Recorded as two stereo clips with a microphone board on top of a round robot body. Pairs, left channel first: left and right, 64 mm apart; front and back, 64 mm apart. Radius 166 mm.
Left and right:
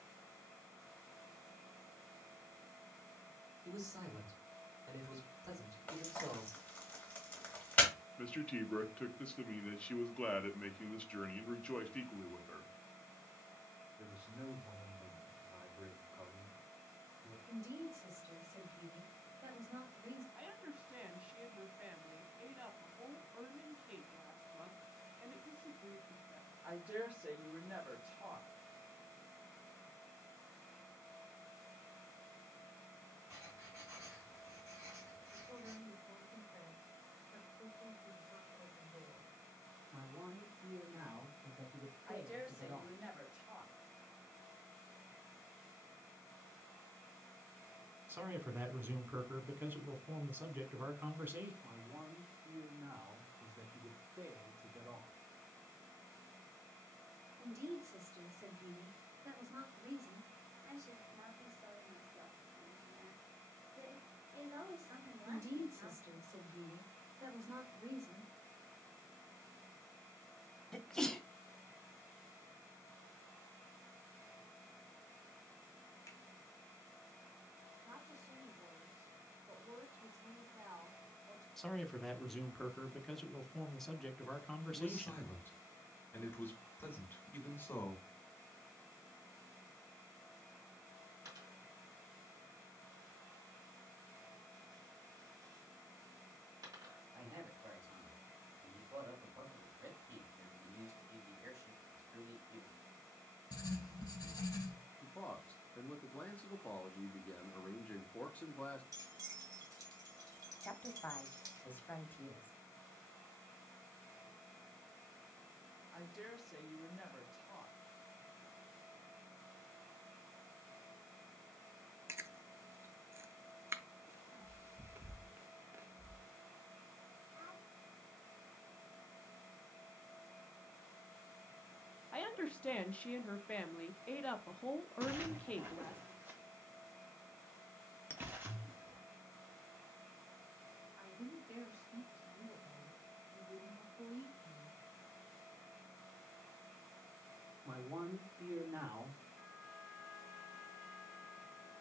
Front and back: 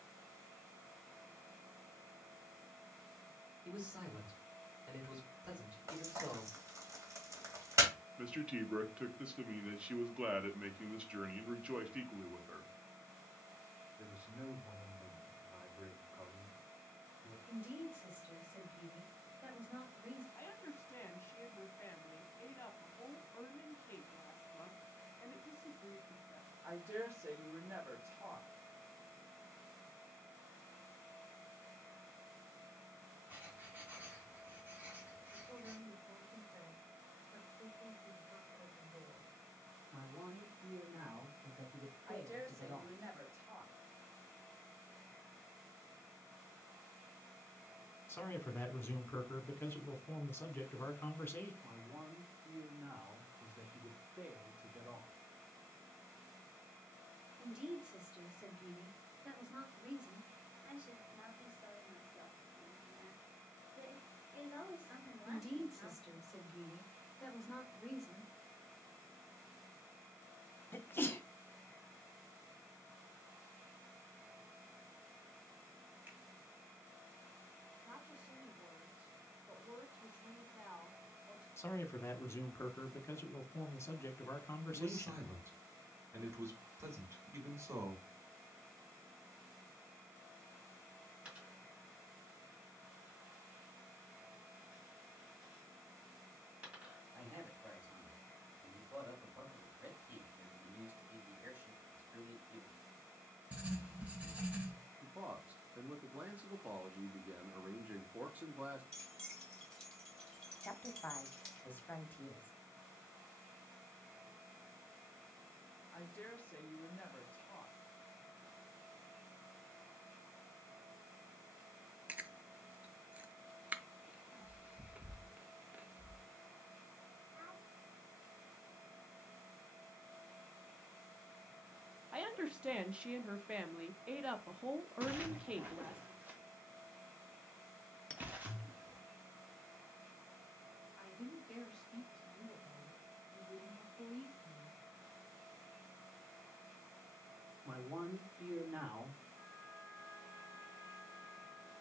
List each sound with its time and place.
3.6 s a man speaking: 110° right, 2.5 m
5.9 s frying: 155° left, 1.8 m
8.2 s a man speaking: 135° left, 1.0 m
14.0 s a man speaking: 130° right, 1.5 m
17.5 s a woman speaking: 115° right, 3 m
20.4 s a woman speaking: 30° right, 1.1 m
26.6 s a woman speaking: 150° right, 1.6 m
33.3 s writing: 125° right, 3 m
35.3 s a woman speaking: 125° right, 2.5 m
39.9 s a man speaking: 120° right, 1.8 m
42.1 s a woman speaking: 160° right, 2 m
48.1 s a man speaking: 45° right, 1.3 m
51.6 s a man speaking: 120° right, 1.3 m
57.4 s a woman speaking: 105° right, 1.8 m
60.6 s a woman speaking: 115° right, 2.5 m
65.2 s a woman speaking: 90° right, 2 m
70.7 s a sneeze: 15° left, 1.0 m
76.1 s a finger snap: 125° left, 1.3 m
77.8 s a woman speaking: 115° right, 1.9 m
81.6 s a man speaking: 5° left, 1.0 m
84.7 s a man speaking: 145° left, 1.7 m
91.2 s a dropped coin: 110° right, 1.9 m
97.1 s a man speaking: 125° right, 2.5 m
103.5 s writing: 115° left, 0.6 m
105.0 s a man speaking: 140° left, 1.0 m
108.9 s keys jangling: 75° right, 1.7 m
110.6 s a woman speaking: 45° left, 1.0 m
115.9 s a woman speaking: 5° right, 1.3 m
122.1 s chewing: 120° right, 0.6 m
127.3 s a child speaking: 120° right, 1.7 m
132.1 s a woman speaking: 130° left, 0.8 m
135.0 s a splash: 130° right, 1.1 m
138.1 s a clink: 65° left, 0.7 m
141.0 s a woman speaking: 65° right, 1.6 m
147.7 s a man speaking: 120° right, 1.4 m
149.3 s a trumpet: 135° right, 1.3 m